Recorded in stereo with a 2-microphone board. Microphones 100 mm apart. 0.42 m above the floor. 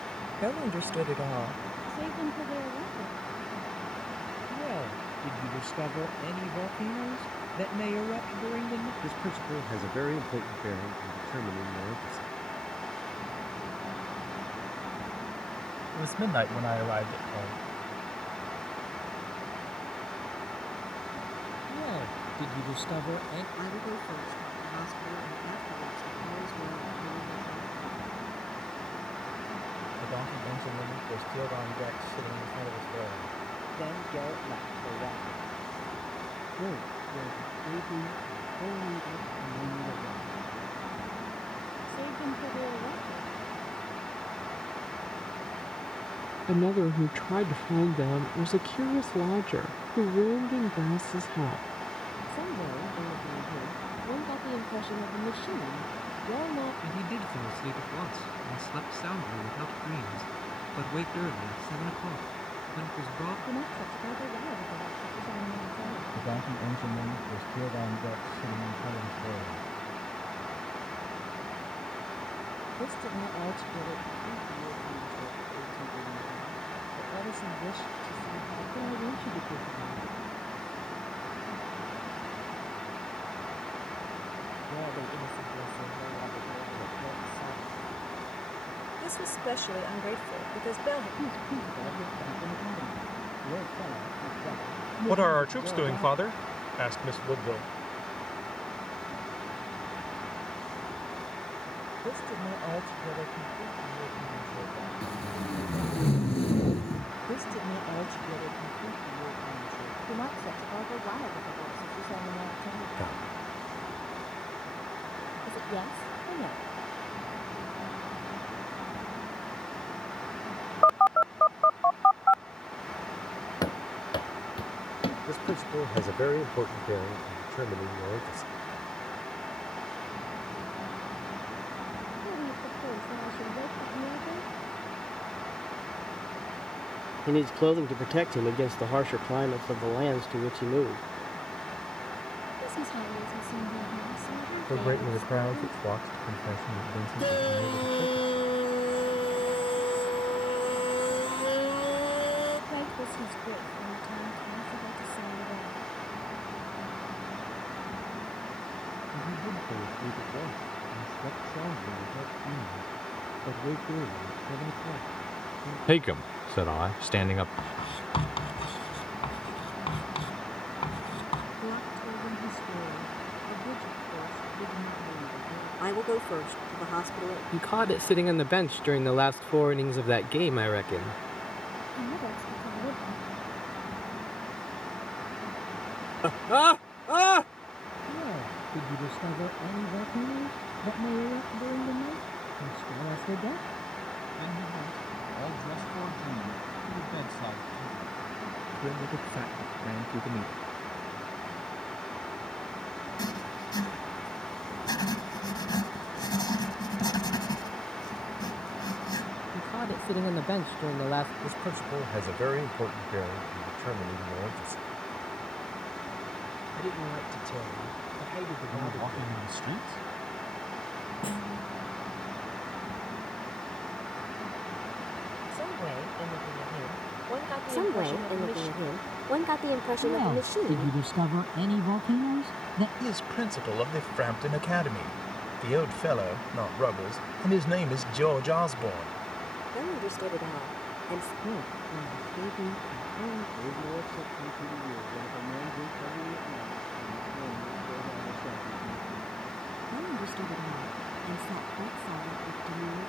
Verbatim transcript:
Bella understood it all. Save them for their winter. Well, did you discover any volcanoes that may erupt during the night? This principle has a very important bearing in determining their emphasis. It was midnight when I arrived at home. Well, did you discover any... I will go first to the hospital and afterwards the cars were The donkey Benjamin was killed on deck sitting in front of his door. Then Garrett left for walking. Garrett was escaping fully up among the rocks. Saved them for their rocket. Another who tried to find them was a curious lodger who roamed in Brass's hut. Someday, in the evening, one got the impression of a machine, well not... And he did fall asleep at once, and slept soundly without dreams, but waked early at seven o'clock, when it was brought... The next subscriber died of the rocket was on the outside. The donkey Benjamin was killed on deck sitting in front of his door. This did not altogether complete the European trip of eighteen eighty-nine, but Edison wished to see how far went you to go to them. Well, they innocently said no one would know that Bell saw. This was especially ungrateful because Bell had used people of his Franklin Academy. The old fellow, his brother. What are our troops doing, Father? Asked Miss Woodville. This did not altogether complete the European trip. This did not altogether complete the European trip. The Mark set Chicago wild with the voices you saw in the mountain. Is it yes or no? This principle has a very important bearing in determining your emphasis. He needs clothing to protect him against the harsher climates of the lands to which he moved. So great were the crowds that flocked to confession that Vincent was Great was his grief when the time came for her to sail away. And he did fall asleep at once, and slept soundly without dreams, but waked early at seven o'clock. Take him, said I, standing up. I will go first to the hospital. You caught it sitting on the bench during the last four innings of that game, I reckon. Ah! Ah! Ah! Yeah. Did you discover any volcanoes that may erupt during the night? And still as they death? Then he went, all dressed for a dream, to the bedside table. Grim with excitement ran through the meeting. Sitting on the bench during the last... This principle has a very important bearing in determining your emphasis. I didn't like to tell you, but I hated the water walking in the streets. Somewhere in looking at him, one got the Somewhere impression in looking at him, one got the impression well, of the machine. Did you discover any volcanoes? That is principal of the Frampton Academy. The old fellow, not Rubbers, and his name is George Osborne. I understood it all, and spoke and escaping and home is more acceptable to the year than if a man did cover it now, and his name was go down the side. I understood it all, and sat quite silent with demure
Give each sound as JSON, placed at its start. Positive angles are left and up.
{"t": 0.4, "sound": "a woman speaking", "side_deg": -20}
{"t": 1.9, "sound": "a woman speaking", "side_deg": -5}
{"t": 4.5, "sound": "a man speaking", "side_deg": 10}
{"t": 9.0, "sound": "a man speaking", "side_deg": -10}
{"t": 16.0, "sound": "a man speaking", "side_deg": -25}
{"t": 21.7, "sound": "a man speaking", "side_deg": 70}
{"t": 23.6, "sound": "a woman speaking", "side_deg": 45}
{"t": 30.0, "sound": "a man speaking", "side_deg": -40}
{"t": 33.8, "sound": "a man speaking", "side_deg": 10}
{"t": 36.6, "sound": "a man speaking", "side_deg": 5}
{"t": 41.9, "sound": "a woman speaking", "side_deg": 65}
{"t": 46.5, "sound": "a woman speaking", "side_deg": 10}
{"t": 52.3, "sound": "a woman speaking", "side_deg": 75}
{"t": 56.8, "sound": "a man speaking", "side_deg": 10}
{"t": 63.5, "sound": "a woman speaking", "side_deg": 30}
{"t": 66.2, "sound": "a man speaking", "side_deg": 45}
{"t": 72.8, "sound": "a woman speaking", "side_deg": 45}
{"t": 78.7, "sound": "a woman speaking", "side_deg": 70}
{"t": 84.7, "sound": "a woman speaking", "side_deg": 55}
{"t": 89.0, "sound": "a woman speaking", "side_deg": 25}
{"t": 91.2, "sound": "a man speaking", "side_deg": 15}
{"t": 95.1, "sound": "a man speaking", "side_deg": 10}
{"t": 102.0, "sound": "a woman speaking", "side_deg": -25}
{"t": 105.0, "sound": "tape being pulled", "side_deg": 85}
{"t": 107.3, "sound": "a woman speaking", "side_deg": 80}
{"t": 110.1, "sound": "a woman speaking", "side_deg": 25}
{"t": 113.0, "sound": "a man speaking", "side_deg": 30}
{"t": 115.5, "sound": "a woman speaking", "side_deg": 70}
{"t": 120.8, "sound": "a phone buzzing", "side_deg": 15}
{"t": 123.6, "sound": "running footsteps", "side_deg": 40}
{"t": 125.3, "sound": "a man speaking", "side_deg": 35}
{"t": 132.2, "sound": "a woman speaking", "side_deg": 70}
{"t": 137.3, "sound": "a man speaking", "side_deg": -5}
{"t": 142.6, "sound": "a woman speaking", "side_deg": 80}
{"t": 144.7, "sound": "a man speaking", "side_deg": 40}
{"t": 147.2, "sound": "a shout", "side_deg": 70}
{"t": 152.7, "sound": "a woman speaking", "side_deg": 50}
{"t": 159.1, "sound": "a man speaking", "side_deg": 45}
{"t": 165.9, "sound": "a man speaking", "side_deg": 15}
{"t": 167.6, "sound": "writing", "side_deg": 75}
{"t": 171.6, "sound": "a woman speaking", "side_deg": 80}
{"t": 175.8, "sound": "a woman speaking", "side_deg": 20}
{"t": 177.5, "sound": "a man speaking", "side_deg": 20}
{"t": 181.9, "sound": "a woman speaking", "side_deg": 80}
{"t": 186.2, "sound": "a scream", "side_deg": 20}
{"t": 188.1, "sound": "a man speaking", "side_deg": 65}
{"t": 194.4, "sound": "a man speaking", "side_deg": 55}
{"t": 198.6, "sound": "a man speaking", "side_deg": -15}
{"t": 203.2, "sound": "writing", "side_deg": 45}
{"t": 209.5, "sound": "a man speaking", "side_deg": 20}
{"t": 211.4, "sound": "a man speaking", "side_deg": -25}
{"t": 216.8, "sound": "a man speaking", "side_deg": 10}
{"t": 218.7, "sound": "a man speaking", "side_deg": -60}
{"t": 221.2, "sound": "a snare drum", "side_deg": 60}
{"t": 225.5, "sound": "a woman speaking", "side_deg": -10}
{"t": 227.7, "sound": "a woman speaking", "side_deg": -30}
{"t": 230.0, "sound": "a man speaking", "side_deg": -70}
{"t": 233.0, "sound": "a man speaking", "side_deg": 5}
{"t": 239.7, "sound": "a woman speaking", "side_deg": 30}
{"t": 241.4, "sound": "a man speaking", "side_deg": 30}
{"t": 243.6, "sound": "a man speaking", "side_deg": 5}
{"t": 249.9, "sound": "a woman speaking", "side_deg": -65}